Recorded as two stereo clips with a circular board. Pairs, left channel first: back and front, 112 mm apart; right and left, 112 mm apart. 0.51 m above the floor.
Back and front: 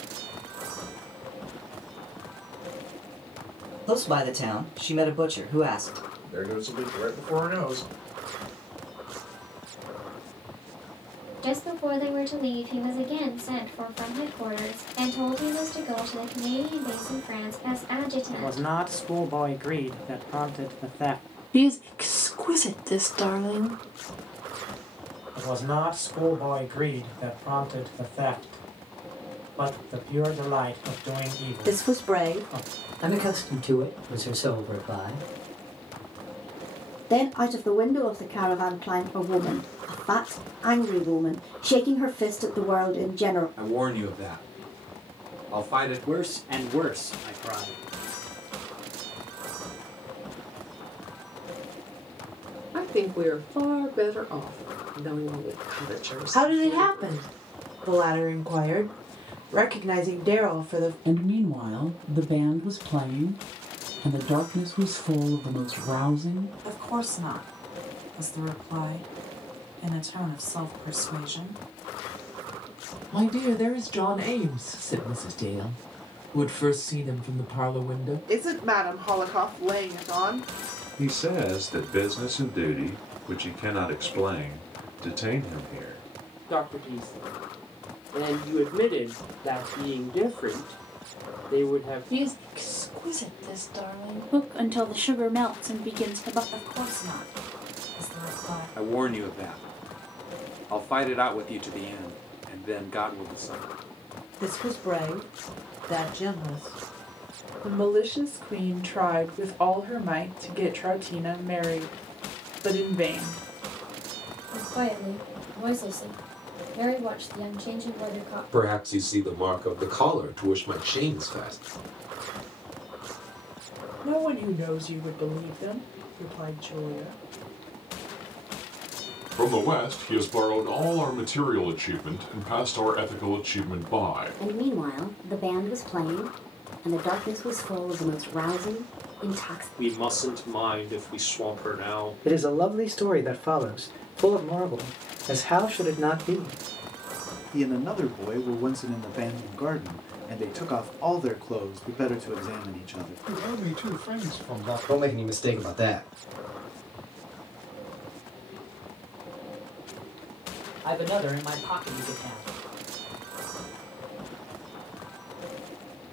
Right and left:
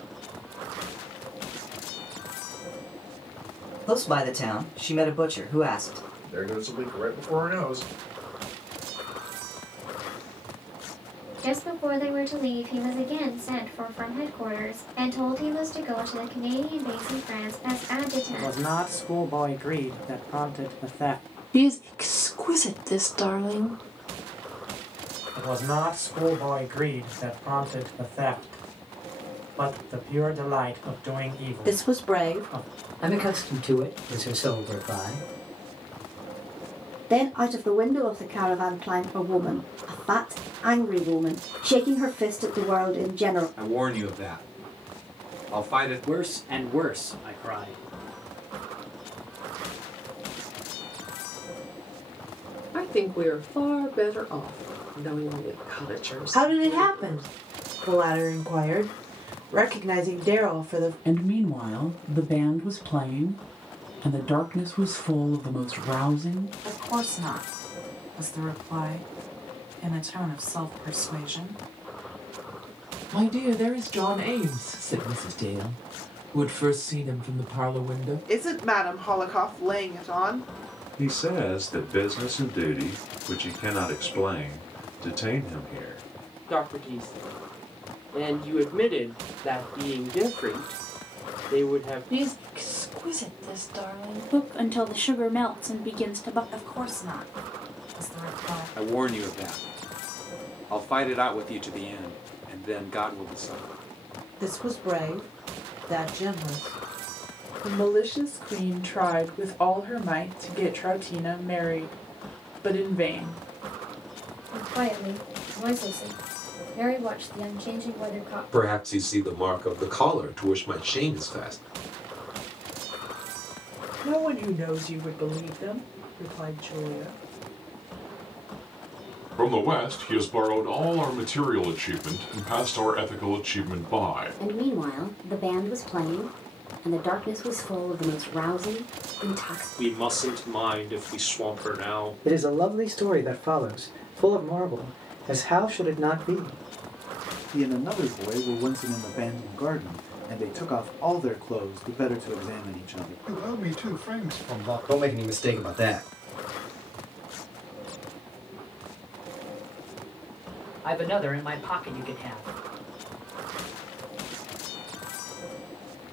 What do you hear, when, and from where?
3.9 s a man speaking: 15° right, 2.0 m
6.2 s a man speaking: 40° left, 1.9 m
11.4 s a woman speaking: 25° left, 2 m
18.3 s a man speaking: 115° right, 0.7 m
21.5 s a woman speaking: 130° right, 0.7 m
25.4 s a man speaking: 30° left, 2 m
31.6 s a woman speaking: 35° right, 0.8 m
33.0 s a man speaking: 15° left, 1.9 m
37.1 s a woman speaking: 155° left, 0.8 m
43.6 s a man speaking: 15° left, 1.7 m
46.1 s a man speaking: 35° left, 0.7 m
52.7 s a woman speaking: 40° right, 1.0 m
56.3 s a woman speaking: 40° left, 1.8 m
61.0 s a woman speaking: 20° right, 2 m
66.6 s a woman speaking: 15° left, 2.5 m
73.1 s a woman speaking: 140° left, 1.8 m
78.3 s a woman speaking: 10° right, 0.9 m
81.0 s a man speaking: 45° right, 1.5 m
86.5 s a man speaking: 170° right, 0.8 m
92.1 s a woman speaking: 30° left, 1.9 m
94.3 s a woman speaking: 45° right, 0.7 m
96.5 s a woman speaking: straight ahead, 2 m
98.8 s a man speaking: 145° right, 0.7 m
104.4 s a woman speaking: 130° left, 1.1 m
107.6 s a woman speaking: 50° right, 1.0 m
114.5 s a woman speaking: 25° left, 2 m
118.5 s a man speaking: 10° right, 2 m
124.0 s a woman speaking: 35° left, 2 m
129.4 s a man speaking: 170° right, 1.4 m
134.4 s a woman speaking: 135° right, 1.0 m
139.8 s a man speaking: 175° right, 1.1 m
142.2 s a man speaking: 70° left, 1.3 m
147.5 s a man speaking: 95° right, 0.7 m
153.3 s a man speaking: 20° left, 2.5 m
154.9 s a man speaking: 30° left, 2.5 m
160.8 s a man speaking: 15° right, 1.8 m